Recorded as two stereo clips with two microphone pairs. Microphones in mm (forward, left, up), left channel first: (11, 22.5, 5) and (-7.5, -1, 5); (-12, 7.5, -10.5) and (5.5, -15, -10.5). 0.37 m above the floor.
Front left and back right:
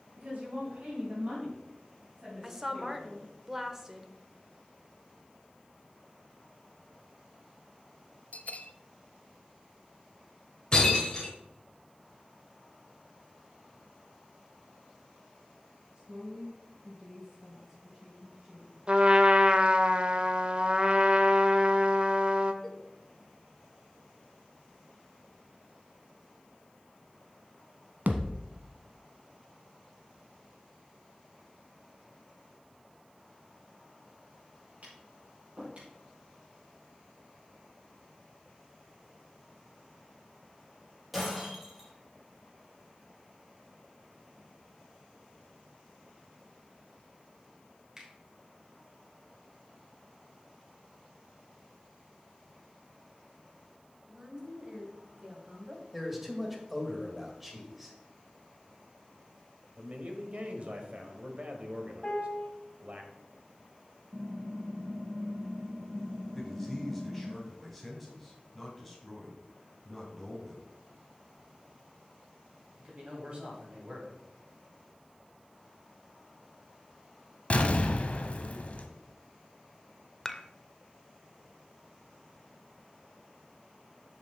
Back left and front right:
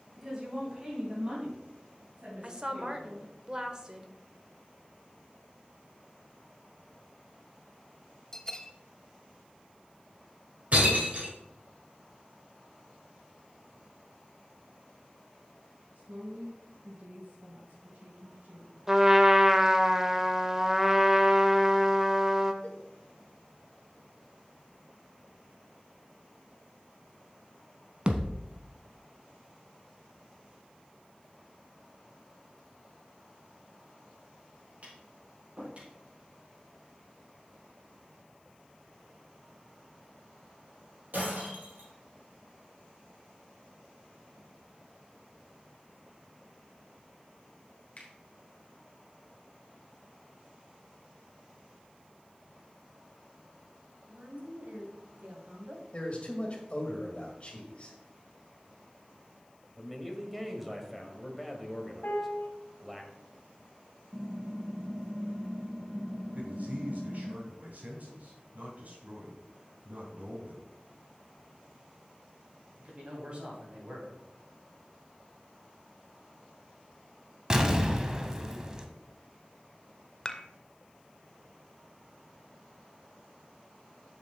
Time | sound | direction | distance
0.2 | a woman speaking | 125° right | 3.5 m
2.4 | a woman speaking | 70° right | 0.9 m
8.3 | a bell | 60° left | 0.5 m
10.7 | breaking glass | 10° right | 3 m
15.9 | a woman speaking | 65° right | 4.5 m
18.9 | a trumpet | 120° right | 0.6 m
22.6 | a giggle | 135° left | 1.0 m
28.1 | a thud | 110° right | 0.9 m
34.8 | tapping | 95° right | 4.5 m
41.1 | breaking glass | 45° right | 4 m
48.0 | a finger snap | 165° left | 3 m
54.1 | a woman speaking | 75° right | 1.8 m
55.9 | a man speaking | 150° left | 1.8 m
59.8 | a man speaking | 140° right | 1.4 m
62.0 | a piano | 115° left | 1.2 m
64.1 | typing on a keyboard | 125° right | 1.7 m
66.3 | a man speaking | 40° right | 2.5 m
72.8 | a man speaking | 90° right | 3 m
77.5 | an explosion | 15° left | 0.8 m
80.2 | dishes clattering | 105° left | 0.5 m